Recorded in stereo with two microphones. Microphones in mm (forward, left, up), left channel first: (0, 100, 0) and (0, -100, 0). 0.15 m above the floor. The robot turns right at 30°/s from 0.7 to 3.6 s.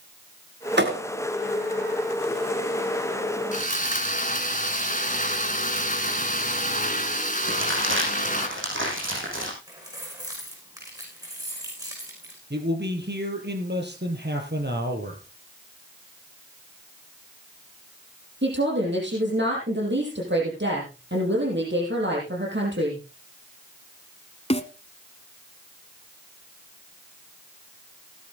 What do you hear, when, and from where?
0.8 s a thud: 55° right (ahead or behind), 5 m; by 1.0 s 65° right (ahead or behind), 5 m
3.5 s sawing: 40° left (ahead or behind), 2 m
7.5 s crumpling: 80° right, 7 m
9.7 s keys jangling: 20° right (ahead or behind), 6.5 m
12.5 s a man speaking: 60° right (ahead or behind), 4 m
18.4 s a woman speaking: 65° right (ahead or behind), 6.5 m
24.5 s a snare drum: 30° left (ahead or behind), 1.1 m